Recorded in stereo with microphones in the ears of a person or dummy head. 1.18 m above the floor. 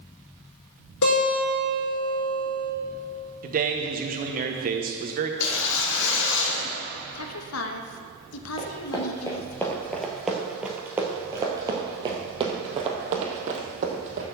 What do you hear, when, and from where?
1.0 s a guitar: 75° left (ahead or behind), 4 m
3.4 s a man speaking: 45° right (ahead or behind), 1.1 m
5.4 s a whoosh: 65° left (ahead or behind), 1.2 m
7.2 s a woman speaking: 85° left, 1.0 m
8.6 s running footsteps: 30° left (ahead or behind), 1.8 m; by 14.2 s 50° right (ahead or behind), 2.5 m